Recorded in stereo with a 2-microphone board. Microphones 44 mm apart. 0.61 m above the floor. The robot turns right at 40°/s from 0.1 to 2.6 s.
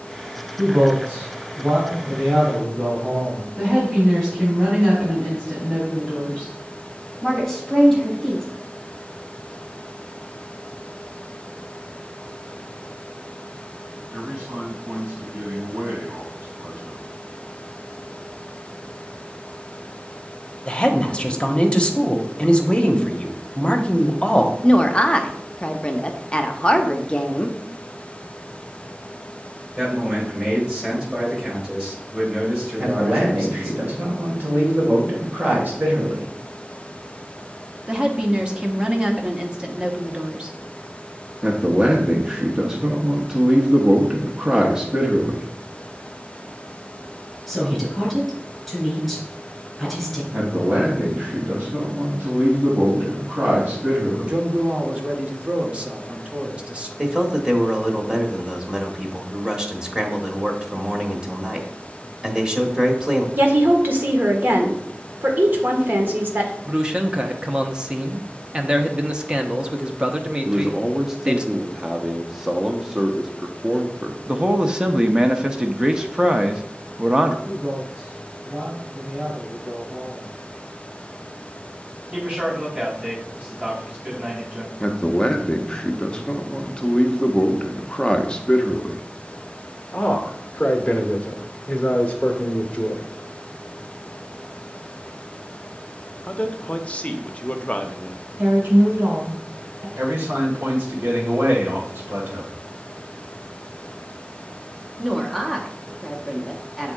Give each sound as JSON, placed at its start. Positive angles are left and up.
{"t": 0.6, "sound": "a man speaking", "azimuth_deg": -90, "distance_m": 3.0}
{"t": 3.6, "sound": "a woman speaking", "side_deg": -10, "distance_m": 3.5}
{"t": 7.2, "sound": "a woman speaking", "side_deg": 0, "distance_m": 4.0}
{"t": 14.1, "sound": "a man speaking", "side_deg": -65, "distance_m": 3.0}
{"t": 20.6, "sound": "a woman speaking", "side_deg": 25, "distance_m": 0.9}
{"t": 24.6, "sound": "a woman speaking", "side_deg": 25, "distance_m": 0.7}
{"t": 29.8, "sound": "a man speaking", "side_deg": -20, "distance_m": 3.5}
{"t": 32.8, "sound": "a man speaking", "side_deg": -50, "distance_m": 2.5}
{"t": 37.9, "sound": "a woman speaking", "side_deg": -25, "distance_m": 0.9}
{"t": 41.4, "sound": "a man speaking", "side_deg": -20, "distance_m": 0.9}
{"t": 47.5, "sound": "a woman speaking", "side_deg": -5, "distance_m": 4.0}
{"t": 50.3, "sound": "a man speaking", "side_deg": -30, "distance_m": 3.5}
{"t": 54.3, "sound": "a man speaking", "side_deg": -30, "distance_m": 1.1}
{"t": 57.0, "sound": "a man speaking", "side_deg": -20, "distance_m": 1.1}
{"t": 63.4, "sound": "a woman speaking", "side_deg": -55, "distance_m": 1.4}
{"t": 66.7, "sound": "a man speaking", "side_deg": -20, "distance_m": 0.6}
{"t": 70.5, "sound": "a man speaking", "side_deg": -10, "distance_m": 0.6}
{"t": 74.3, "sound": "a man speaking", "side_deg": -20, "distance_m": 0.6}
{"t": 77.5, "sound": "a man speaking", "side_deg": -10, "distance_m": 3.0}
{"t": 82.1, "sound": "a man speaking", "side_deg": -40, "distance_m": 4.0}
{"t": 84.8, "sound": "a man speaking", "side_deg": 20, "distance_m": 0.7}
{"t": 89.9, "sound": "a man speaking", "side_deg": 25, "distance_m": 0.9}
{"t": 96.3, "sound": "a man speaking", "side_deg": 35, "distance_m": 0.7}
{"t": 98.4, "sound": "a woman speaking", "side_deg": -55, "distance_m": 2.0}
{"t": 100.0, "sound": "a man speaking", "side_deg": -65, "distance_m": 2.5}
{"t": 105.0, "sound": "a woman speaking", "side_deg": 0, "distance_m": 0.9}